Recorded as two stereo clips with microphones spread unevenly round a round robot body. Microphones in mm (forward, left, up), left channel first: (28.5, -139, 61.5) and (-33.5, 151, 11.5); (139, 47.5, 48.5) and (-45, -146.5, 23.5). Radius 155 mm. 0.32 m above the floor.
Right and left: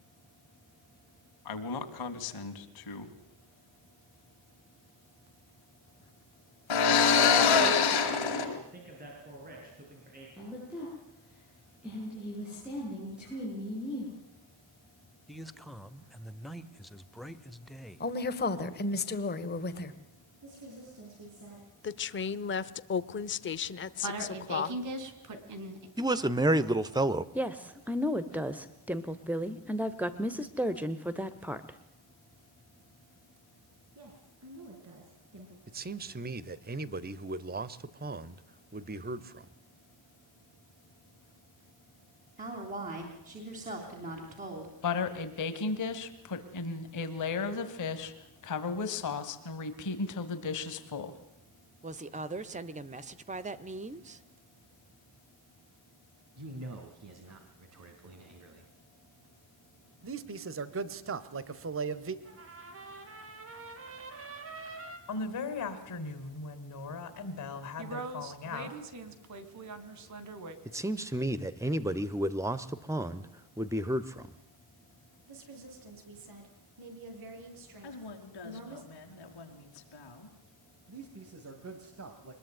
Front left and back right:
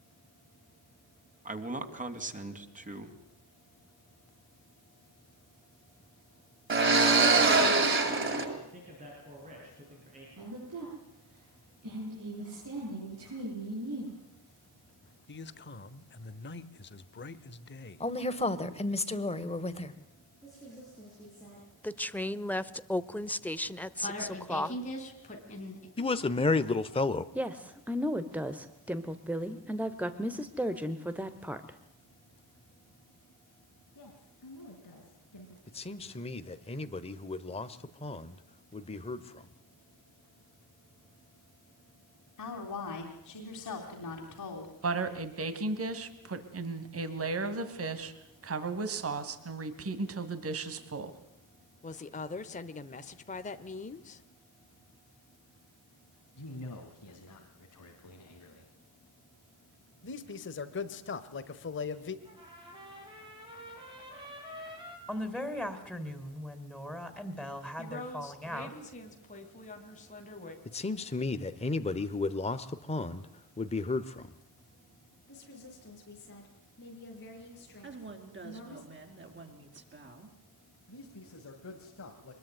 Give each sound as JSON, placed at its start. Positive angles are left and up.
{"t": 1.4, "sound": "a man speaking", "azimuth_deg": -75, "distance_m": 3.0}
{"t": 6.7, "sound": "a drill", "azimuth_deg": -90, "distance_m": 7.5}
{"t": 8.6, "sound": "a man speaking", "azimuth_deg": 160, "distance_m": 5.5}
{"t": 10.4, "sound": "a woman speaking", "azimuth_deg": -175, "distance_m": 8.5}
{"t": 15.3, "sound": "a man speaking", "azimuth_deg": 25, "distance_m": 1.2}
{"t": 18.0, "sound": "a woman speaking", "azimuth_deg": -20, "distance_m": 2.0}
{"t": 20.4, "sound": "a woman speaking", "azimuth_deg": 140, "distance_m": 7.5}
{"t": 21.8, "sound": "a woman speaking", "azimuth_deg": -40, "distance_m": 1.0}
{"t": 24.0, "sound": "a woman speaking", "azimuth_deg": 115, "distance_m": 4.5}
{"t": 26.0, "sound": "a man speaking", "azimuth_deg": 95, "distance_m": 0.9}
{"t": 27.4, "sound": "a woman speaking", "azimuth_deg": 160, "distance_m": 1.2}
{"t": 34.0, "sound": "a woman speaking", "azimuth_deg": 70, "distance_m": 5.5}
{"t": 35.7, "sound": "a man speaking", "azimuth_deg": 110, "distance_m": 1.2}
{"t": 42.4, "sound": "a woman speaking", "azimuth_deg": 40, "distance_m": 3.5}
{"t": 44.8, "sound": "a woman speaking", "azimuth_deg": -105, "distance_m": 2.0}
{"t": 51.8, "sound": "a woman speaking", "azimuth_deg": 95, "distance_m": 1.0}
{"t": 56.4, "sound": "a man speaking", "azimuth_deg": 75, "distance_m": 3.0}
{"t": 60.0, "sound": "a man speaking", "azimuth_deg": 90, "distance_m": 1.4}
{"t": 62.2, "sound": "a trumpet", "azimuth_deg": 150, "distance_m": 3.0}
{"t": 65.1, "sound": "a woman speaking", "azimuth_deg": -50, "distance_m": 3.0}
{"t": 67.8, "sound": "a woman speaking", "azimuth_deg": 115, "distance_m": 3.0}
{"t": 70.7, "sound": "a man speaking", "azimuth_deg": 80, "distance_m": 0.9}
{"t": 75.3, "sound": "a woman speaking", "azimuth_deg": 105, "distance_m": 7.5}
{"t": 77.8, "sound": "a woman speaking", "azimuth_deg": -85, "distance_m": 5.0}
{"t": 80.9, "sound": "a man speaking", "azimuth_deg": 85, "distance_m": 2.5}